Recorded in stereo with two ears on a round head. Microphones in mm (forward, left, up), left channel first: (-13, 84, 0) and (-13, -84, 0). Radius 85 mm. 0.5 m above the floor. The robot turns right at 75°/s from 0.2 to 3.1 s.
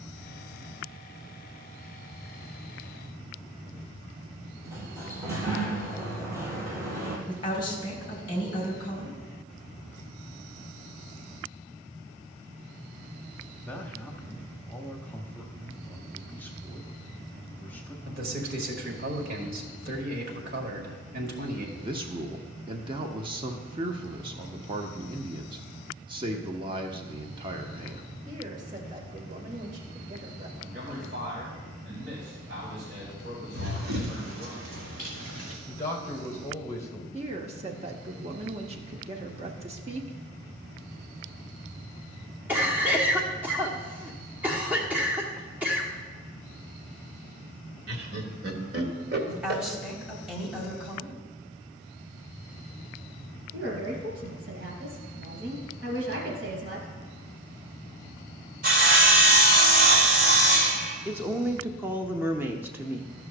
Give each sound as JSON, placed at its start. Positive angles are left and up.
{"t": 4.6, "sound": "a sliding door", "side_deg": -15, "distance_m": 2.5}
{"t": 7.3, "sound": "a woman speaking", "side_deg": 25, "distance_m": 3.0}
{"t": 13.5, "sound": "a man speaking", "side_deg": 10, "distance_m": 0.9}
{"t": 18.1, "sound": "a man speaking", "side_deg": -55, "distance_m": 1.7}
{"t": 21.8, "sound": "a man speaking", "side_deg": -25, "distance_m": 0.8}
{"t": 28.2, "sound": "a woman speaking", "side_deg": -45, "distance_m": 2.0}
{"t": 30.6, "sound": "a man speaking", "side_deg": -45, "distance_m": 3.0}
{"t": 33.5, "sound": "running footsteps", "side_deg": -65, "distance_m": 2.0}
{"t": 35.7, "sound": "a man speaking", "side_deg": 15, "distance_m": 2.0}
{"t": 37.1, "sound": "a woman speaking", "side_deg": -35, "distance_m": 0.9}
{"t": 42.5, "sound": "a cough", "side_deg": -10, "distance_m": 1.0}
{"t": 47.9, "sound": "laughter", "side_deg": -60, "distance_m": 1.7}
{"t": 49.3, "sound": "a woman speaking", "side_deg": -5, "distance_m": 2.5}
{"t": 53.5, "sound": "a woman speaking", "side_deg": -70, "distance_m": 3.0}
{"t": 58.6, "sound": "sawing", "side_deg": -50, "distance_m": 2.0}
{"t": 61.0, "sound": "a woman speaking", "side_deg": -10, "distance_m": 0.7}